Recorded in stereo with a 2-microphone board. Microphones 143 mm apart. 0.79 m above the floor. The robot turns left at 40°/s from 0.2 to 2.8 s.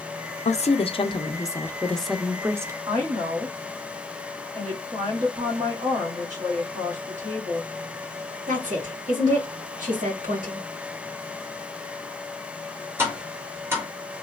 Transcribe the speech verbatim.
I see this gentleman, he said, with a sudden brisk, I know, and it climbed upon my arm, which lay across the table. That's it, isn't it? She said, pointing.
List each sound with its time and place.
0.5 s a woman speaking: 65° left, 0.7 m; by 2.8 s 25° right, 0.7 m
2.9 s a woman speaking: 55° right (ahead or behind), 1.7 m
8.5 s a woman speaking: 65° right (ahead or behind), 2 m
13.0 s tapping: 15° right (ahead or behind), 1.2 m